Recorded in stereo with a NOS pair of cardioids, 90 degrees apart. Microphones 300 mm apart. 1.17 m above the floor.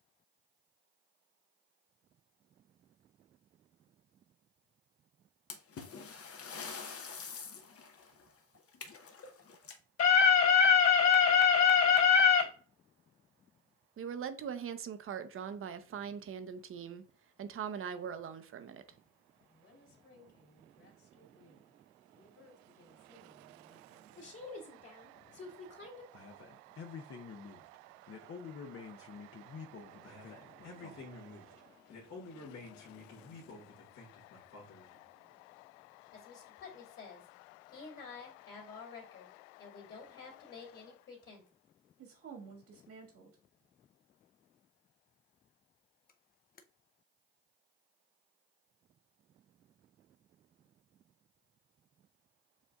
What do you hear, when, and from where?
5.5 s a splash: 50° left, 0.8 m
10.0 s a scream: 65° left, 2.5 m
14.0 s a woman speaking: 45° right, 0.7 m
19.5 s a woman speaking: 45° left, 2.5 m
24.2 s a woman speaking: 55° left, 2 m
26.1 s a man speaking: 50° left, 0.6 m
30.0 s a man speaking: 65° left, 1.8 m
36.1 s a woman speaking: 50° left, 2.5 m
42.0 s a woman speaking: 60° right, 1.5 m
46.1 s a camera shutter: 30° left, 0.6 m